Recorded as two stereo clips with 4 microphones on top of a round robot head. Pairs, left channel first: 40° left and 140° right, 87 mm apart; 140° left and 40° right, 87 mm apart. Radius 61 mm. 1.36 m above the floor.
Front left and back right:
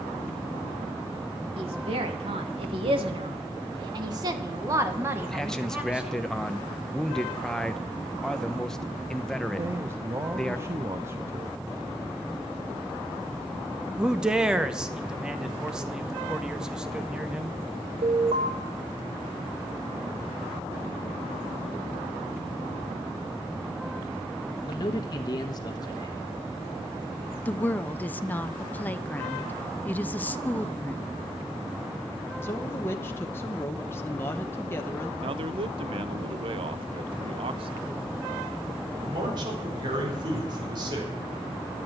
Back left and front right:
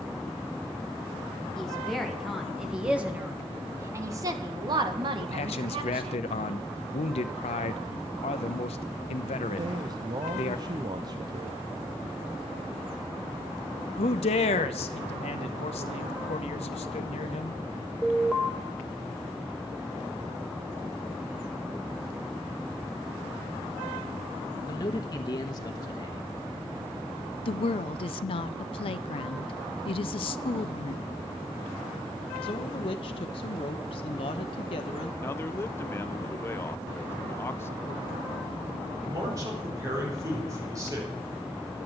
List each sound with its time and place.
1.6 s a woman speaking: 140° right, 2.5 m; by 6.2 s 55° right, 2.0 m
5.2 s a man speaking: 125° left, 0.8 m
9.6 s a man speaking: 80° right, 0.6 m
14.0 s a man speaking: 140° left, 1.0 m
18.0 s an alarm: 135° right, 0.9 m
24.7 s a man speaking: 90° left, 1.3 m
27.4 s a woman speaking: 115° left, 0.5 m
32.4 s a woman speaking: 110° left, 0.9 m
35.2 s a man speaking: 160° right, 0.7 m
39.0 s a man speaking: 100° right, 5 m